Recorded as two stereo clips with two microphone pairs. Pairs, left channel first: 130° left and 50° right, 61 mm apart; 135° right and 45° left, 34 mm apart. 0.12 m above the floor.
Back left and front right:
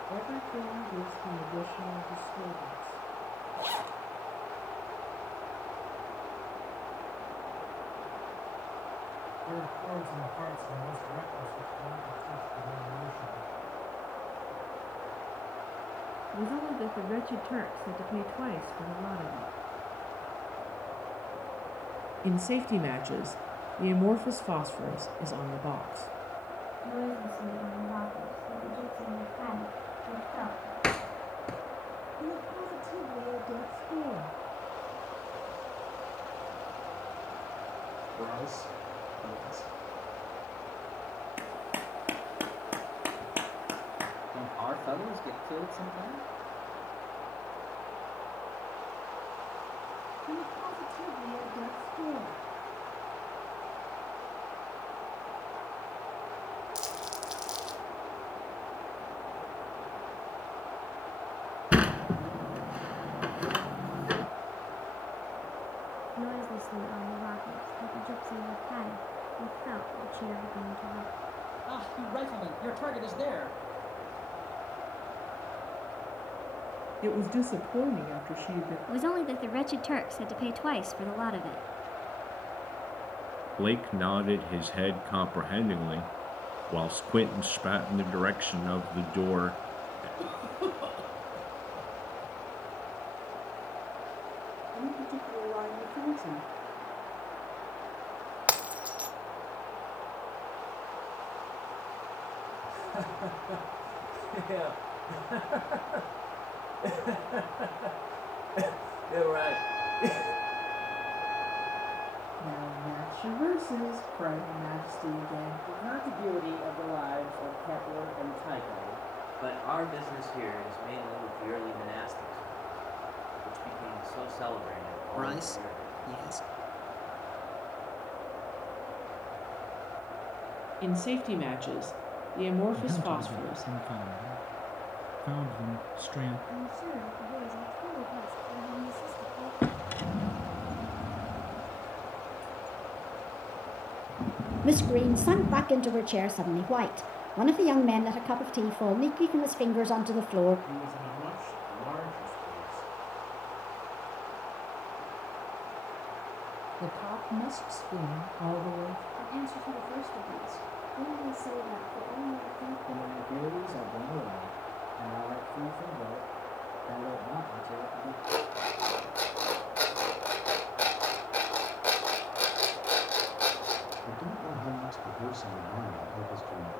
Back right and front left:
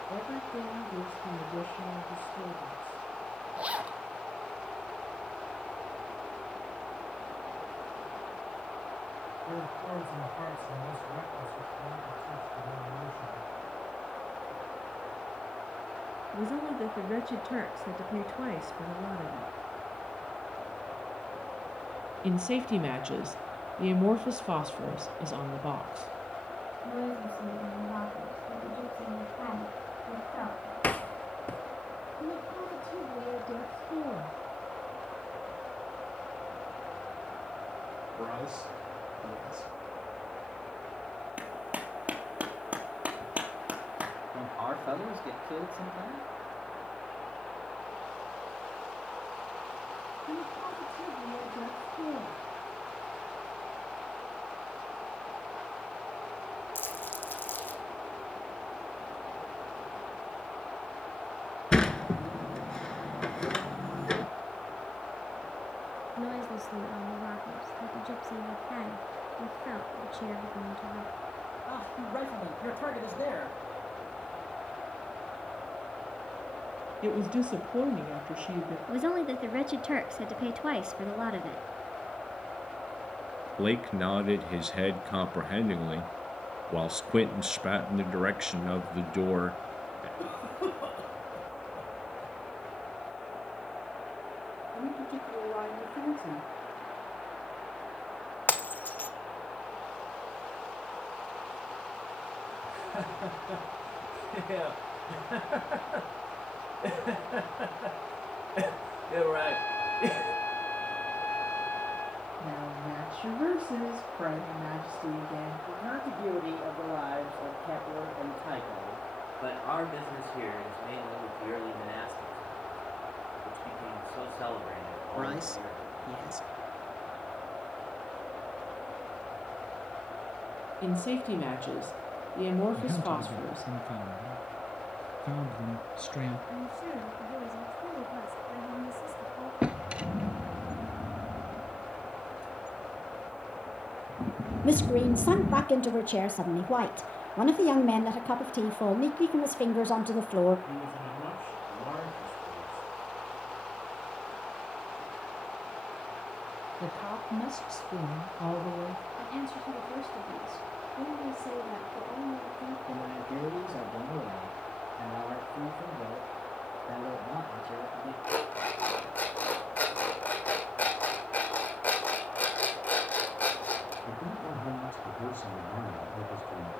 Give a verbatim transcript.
Everything is an additional disturbance. Your chords and parts are most reckless which want to touch the one emotion. It was only that the wretched Turks had to pay twice for the lot of it. In safety matches, the amorphous phosphorus is on the box. Noiselessly in the rockets, the Egyptian mechanic had felt it. You were positively a death score. For us, yes. Don't our fellows get killed sometimes? You were positively a death score. Noiselessly on the rockets, like a gypsy in a panic, we felt the chair beginning to rock. Ah, you riflemen, your target is there! It was disappointing after she had been... It was only that the wretched Turks had to pay twice for the lot of it. Blake nodded his head comprehendingly, whilst Quentin spat in the direction of the door. Any particular line you fancy? Yeah. Yeah, right. Now match your verses, cried Her Majesty again. The contiguity of the lives of Kepler and Tycho. But our business here is mainly with the early monastics, which became so celebrated. Bryce? Yes. In safety matches, the amorphous the phosphorus and found them. Found them strand. I'm sure the boys are truly blessed by having a sister. Miss Green sank back into her chair suddenly white. One of the young men let a cup of tea fall neatly from his fingers onto the floor. He was in a much larger space. The top must spin all the way. In answer to the first of these, we may say that for only I think the impurities are blown away, and thou art free from guilt, thou wilt not enter again. I don't know how much the person of the morning will help us to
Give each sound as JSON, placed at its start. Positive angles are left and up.
{"t": 0.1, "sound": "a woman speaking", "azimuth_deg": -170, "distance_m": 8.0}
{"t": 3.6, "sound": "a zipper", "azimuth_deg": 0, "distance_m": 1.6}
{"t": 9.5, "sound": "a man speaking", "azimuth_deg": -160, "distance_m": 9.5}
{"t": 16.3, "sound": "a woman speaking", "azimuth_deg": -25, "distance_m": 1.7}
{"t": 22.2, "sound": "a woman speaking", "azimuth_deg": -15, "distance_m": 2.5}
{"t": 26.8, "sound": "a woman speaking", "azimuth_deg": -160, "distance_m": 9.0}
{"t": 30.8, "sound": "a door slam", "azimuth_deg": -150, "distance_m": 1.5}
{"t": 32.2, "sound": "a woman speaking", "azimuth_deg": -90, "distance_m": 3.5}
{"t": 38.2, "sound": "a man speaking", "azimuth_deg": -15, "distance_m": 6.5}
{"t": 41.4, "sound": "a clap", "azimuth_deg": 5, "distance_m": 3.0}
{"t": 44.3, "sound": "a man speaking", "azimuth_deg": 0, "distance_m": 5.0}
{"t": 50.3, "sound": "a woman speaking", "azimuth_deg": -140, "distance_m": 10.0}
{"t": 56.8, "sound": "crumpling", "azimuth_deg": -125, "distance_m": 2.5}
{"t": 61.7, "sound": "a sliding door", "azimuth_deg": -90, "distance_m": 1.3}
{"t": 66.2, "sound": "a woman speaking", "azimuth_deg": -50, "distance_m": 1.5}
{"t": 71.7, "sound": "a man speaking", "azimuth_deg": -145, "distance_m": 4.5}
{"t": 77.0, "sound": "a woman speaking", "azimuth_deg": 0, "distance_m": 3.0}
{"t": 78.9, "sound": "a woman speaking", "azimuth_deg": 60, "distance_m": 1.1}
{"t": 83.6, "sound": "a man speaking", "azimuth_deg": -15, "distance_m": 1.2}
{"t": 90.2, "sound": "a cough", "azimuth_deg": -105, "distance_m": 5.0}
{"t": 94.7, "sound": "a woman speaking", "azimuth_deg": -95, "distance_m": 6.0}
{"t": 98.5, "sound": "breaking glass", "azimuth_deg": -110, "distance_m": 1.2}
{"t": 102.6, "sound": "laughter", "azimuth_deg": -20, "distance_m": 6.5}
{"t": 109.3, "sound": "a trumpet", "azimuth_deg": -125, "distance_m": 8.0}
{"t": 112.4, "sound": "a woman speaking", "azimuth_deg": -5, "distance_m": 5.5}
{"t": 115.7, "sound": "a man speaking", "azimuth_deg": 5, "distance_m": 4.0}
{"t": 119.4, "sound": "a man speaking", "azimuth_deg": -145, "distance_m": 8.0}
{"t": 125.2, "sound": "a man speaking", "azimuth_deg": 30, "distance_m": 1.5}
{"t": 130.8, "sound": "a woman speaking", "azimuth_deg": -150, "distance_m": 3.5}
{"t": 132.8, "sound": "a man speaking", "azimuth_deg": -90, "distance_m": 1.6}
{"t": 136.5, "sound": "a woman speaking", "azimuth_deg": -30, "distance_m": 7.5}
{"t": 139.6, "sound": "a drawer", "azimuth_deg": 90, "distance_m": 0.5}
{"t": 144.6, "sound": "a woman speaking", "azimuth_deg": -110, "distance_m": 2.5}
{"t": 150.7, "sound": "a man speaking", "azimuth_deg": -145, "distance_m": 8.0}
{"t": 156.8, "sound": "a woman speaking", "azimuth_deg": -65, "distance_m": 4.5}
{"t": 159.2, "sound": "a woman speaking", "azimuth_deg": -60, "distance_m": 4.0}
{"t": 162.9, "sound": "a man speaking", "azimuth_deg": -5, "distance_m": 5.5}
{"t": 168.2, "sound": "an alarm clock", "azimuth_deg": -160, "distance_m": 3.5}
{"t": 174.1, "sound": "a man speaking", "azimuth_deg": -145, "distance_m": 7.0}